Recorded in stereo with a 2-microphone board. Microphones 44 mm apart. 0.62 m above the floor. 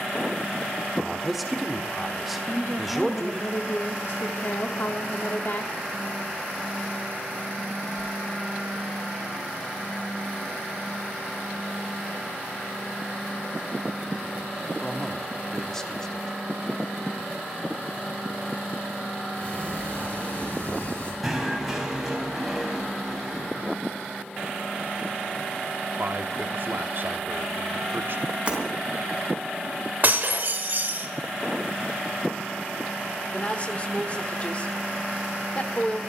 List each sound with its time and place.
1.0 s a man speaking: centre (ahead or behind), 1.2 m
2.5 s a woman speaking: 60° left (ahead or behind), 1.0 m
8.0 s a whoosh: 50° right (ahead or behind), 2.5 m
14.8 s a man speaking: 10° left (ahead or behind), 1.2 m
19.3 s a sliding door: 35° left (ahead or behind), 7.5 m
21.2 s knocking: centre (ahead or behind), 3.5 m
26.0 s a man speaking: 55° right (ahead or behind), 1.1 m
28.5 s breaking glass: 20° right (ahead or behind), 3.5 m
30.0 s breaking glass: 50° right (ahead or behind), 1.5 m
33.3 s a woman speaking: 30° left (ahead or behind), 1.5 m